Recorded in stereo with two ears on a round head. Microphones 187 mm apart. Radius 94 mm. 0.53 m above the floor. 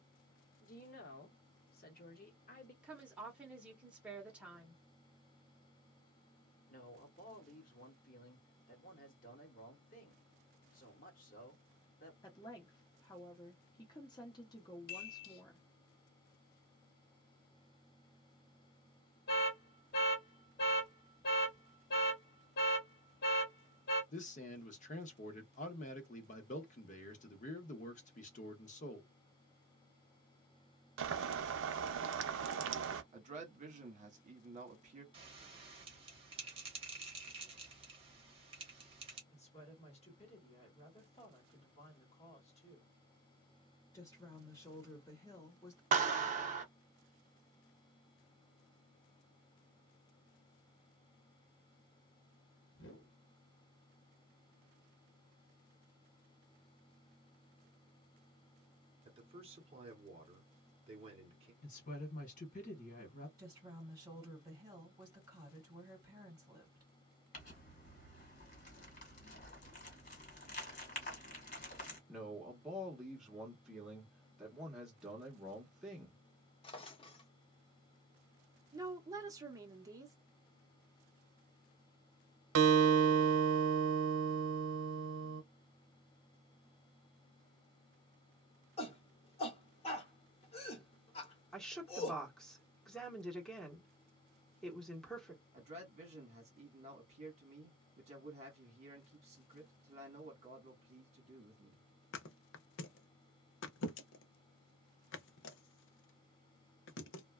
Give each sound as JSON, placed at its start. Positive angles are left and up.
{"t": 0.6, "sound": "a woman speaking", "side_deg": 40, "distance_m": 1.0}
{"t": 2.8, "sound": "a woman speaking", "side_deg": -5, "distance_m": 0.9}
{"t": 6.7, "sound": "a man speaking", "side_deg": 40, "distance_m": 1.1}
{"t": 12.2, "sound": "a woman speaking", "side_deg": 20, "distance_m": 0.8}
{"t": 14.9, "sound": "a chime", "side_deg": 50, "distance_m": 1.1}
{"t": 19.3, "sound": "an alarm", "side_deg": 45, "distance_m": 1.1}
{"t": 24.1, "sound": "a man speaking", "side_deg": 35, "distance_m": 0.7}
{"t": 31.0, "sound": "boiling", "side_deg": -65, "distance_m": 0.5}
{"t": 33.1, "sound": "a man speaking", "side_deg": -35, "distance_m": 1.2}
{"t": 35.1, "sound": "a bell", "side_deg": -25, "distance_m": 1.1}
{"t": 39.3, "sound": "a woman speaking", "side_deg": 30, "distance_m": 1.4}
{"t": 43.9, "sound": "a woman speaking", "side_deg": 15, "distance_m": 1.2}
{"t": 45.9, "sound": "a clap", "side_deg": -35, "distance_m": 0.6}
{"t": 52.7, "sound": "a whoosh", "side_deg": 60, "distance_m": 1.0}
{"t": 59.0, "sound": "a man speaking", "side_deg": -30, "distance_m": 1.3}
{"t": 61.6, "sound": "a woman speaking", "side_deg": 40, "distance_m": 1.7}
{"t": 63.4, "sound": "a woman speaking", "side_deg": -20, "distance_m": 1.5}
{"t": 67.3, "sound": "crumpling", "side_deg": 40, "distance_m": 1.6}
{"t": 72.1, "sound": "a man speaking", "side_deg": -5, "distance_m": 1.1}
{"t": 76.6, "sound": "a drawer", "side_deg": 25, "distance_m": 0.5}
{"t": 78.7, "sound": "a woman speaking", "side_deg": -15, "distance_m": 0.7}
{"t": 82.5, "sound": "a guitar", "side_deg": -75, "distance_m": 0.7}
{"t": 88.8, "sound": "a shout", "side_deg": 30, "distance_m": 1.2}
{"t": 91.5, "sound": "a woman speaking", "side_deg": 5, "distance_m": 1.1}
{"t": 95.5, "sound": "a man speaking", "side_deg": -35, "distance_m": 1.2}
{"t": 102.1, "sound": "a thud", "side_deg": 65, "distance_m": 0.5}